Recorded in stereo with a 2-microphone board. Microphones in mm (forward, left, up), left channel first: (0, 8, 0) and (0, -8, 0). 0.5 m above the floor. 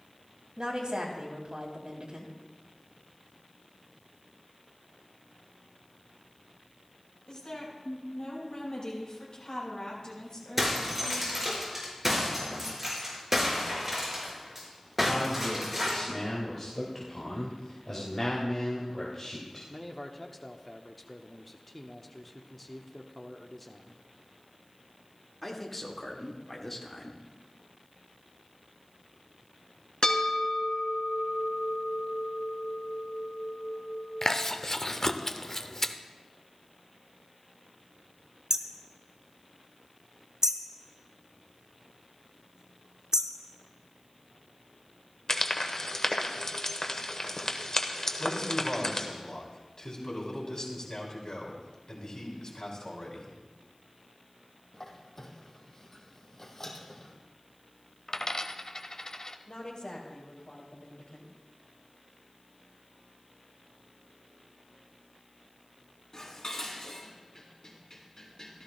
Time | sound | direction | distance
0.6 | a woman speaking | 70° right (ahead or behind) | 3 m
7.3 | a woman speaking | 45° left (ahead or behind) | 6 m
10.6 | breaking glass | 15° right (ahead or behind) | 5.5 m
15.0 | a man speaking | 15° left (ahead or behind) | 3 m
19.7 | a man speaking | 10° left (ahead or behind) | 0.9 m
25.4 | a man speaking | 15° left (ahead or behind) | 1.5 m
30.0 | a bell | 70° left (ahead or behind) | 3 m
34.2 | chewing | 25° left (ahead or behind) | 0.6 m
38.5 | hammering | 40° right (ahead or behind) | 0.8 m
45.3 | frying | 40° left (ahead or behind) | 1.1 m
48.2 | a man speaking | 50° left (ahead or behind) | 3 m
54.7 | a squeak | 25° left (ahead or behind) | 2 m
58.1 | a dropped coin | 40° left (ahead or behind) | 0.6 m
59.5 | a woman speaking | 65° left (ahead or behind) | 4 m
66.1 | dishes clattering | 40° left (ahead or behind) | 3 m